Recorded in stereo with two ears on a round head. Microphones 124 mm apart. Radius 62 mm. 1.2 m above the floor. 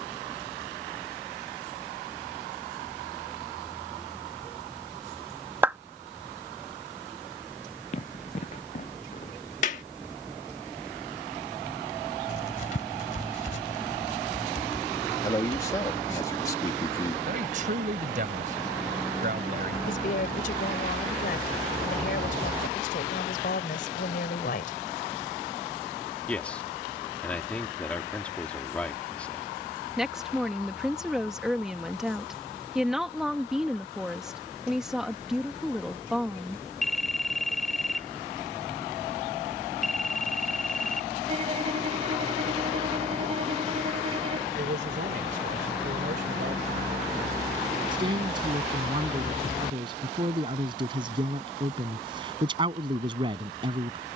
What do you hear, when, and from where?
5.6 s a clap: 15° right (ahead or behind)
7.9 s running footsteps: 50° left (ahead or behind); by 9.5 s 55° left (ahead or behind)
9.6 s a clap: 60° left (ahead or behind)
12.3 s writing: 60° left (ahead or behind)
15.2 s a man speaking: 25° left (ahead or behind)
17.2 s a man speaking: 60° right (ahead or behind)
19.9 s a woman speaking: 65° left (ahead or behind)
26.3 s a man speaking: 10° left (ahead or behind)
30.0 s a woman speaking: 5° right (ahead or behind)
36.8 s a phone ringing: centre (ahead or behind)
41.3 s a violin: 45° right (ahead or behind)
44.5 s a man speaking: 70° right (ahead or behind)
47.9 s a man speaking: 35° right (ahead or behind)